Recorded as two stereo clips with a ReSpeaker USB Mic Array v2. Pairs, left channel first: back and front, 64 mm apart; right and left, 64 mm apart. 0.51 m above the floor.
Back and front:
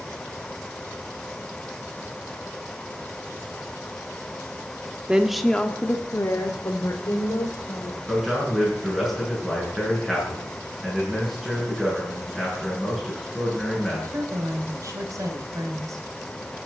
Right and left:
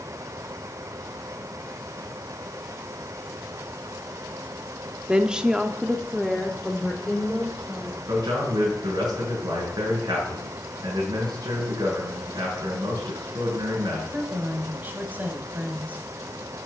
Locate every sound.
5.1 s a woman speaking: 40° left, 0.8 m; by 8.0 s 170° right, 2 m
8.1 s a man speaking: 90° left, 6 m
14.1 s a woman speaking: 30° left, 3 m